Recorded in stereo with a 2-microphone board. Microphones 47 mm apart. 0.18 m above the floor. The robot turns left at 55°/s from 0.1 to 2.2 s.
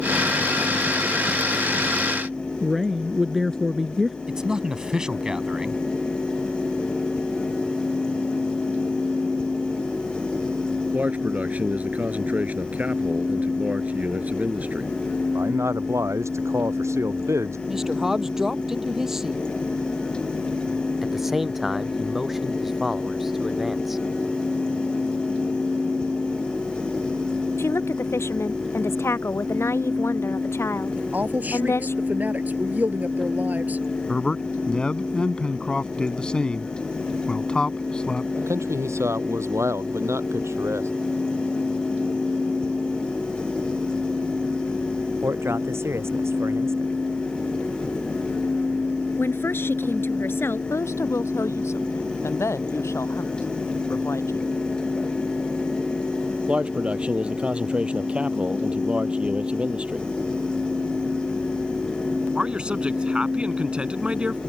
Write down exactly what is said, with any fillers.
Rain would therefore be here. It's not an official gathering. Large production is the concentration of capital into large units of industry. I'm not obliged to call for sealed bids. Mister Hobbs dropped into his seat. At the same time, he motioned his followers to advance. She looked at the fisherman and his tackle with the naive wonder of a child. In awful shrieks, and then the fanatics were yielding up their lives. Herbert, Neb, and Pencroft did the same, while Top slapped. The country he saw was wild, but not picturesque. Port dropped his seriousness for an instant. When first she came to herself... First I will tell you something, and then you shall have it, replied she. Large production is the concentration of capital into large units of industry. Are your subjects happy and contented, my dear?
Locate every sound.
2.6 s a woman speaking: 5° right (ahead or behind)
4.3 s a man speaking: 15° right (ahead or behind)
10.9 s a man speaking: 30° right (ahead or behind)
15.3 s a man speaking: 80° right
17.7 s a woman speaking: 10° right (ahead or behind)
21.0 s a man speaking: 5° right (ahead or behind)
27.6 s a woman speaking: 65° left (ahead or behind)
31.0 s a woman speaking: 35° right (ahead or behind)
34.1 s a man speaking: 20° left (ahead or behind)
38.4 s a man speaking: 80° right
45.2 s a man speaking: 60° right (ahead or behind)
49.2 s a woman speaking: 55° left (ahead or behind)
50.7 s a woman speaking: 75° left (ahead or behind)
56.5 s a man speaking: 20° right (ahead or behind)
62.4 s a man speaking: 20° right (ahead or behind)